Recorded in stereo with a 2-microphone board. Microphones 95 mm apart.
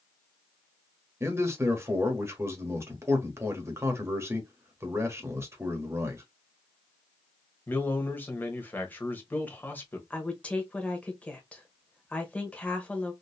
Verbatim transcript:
In this, therefore, which was the most important point of the controversy, the rationalists were in the right. Mill owners and manufacturers built hospitals. I would take what I could get. I think half a loaf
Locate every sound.
1.2 s a man speaking: 30° right (ahead or behind), 1.2 m
7.7 s a man speaking: 20° left (ahead or behind), 1.2 m
10.1 s a woman speaking: 15° left (ahead or behind), 1.2 m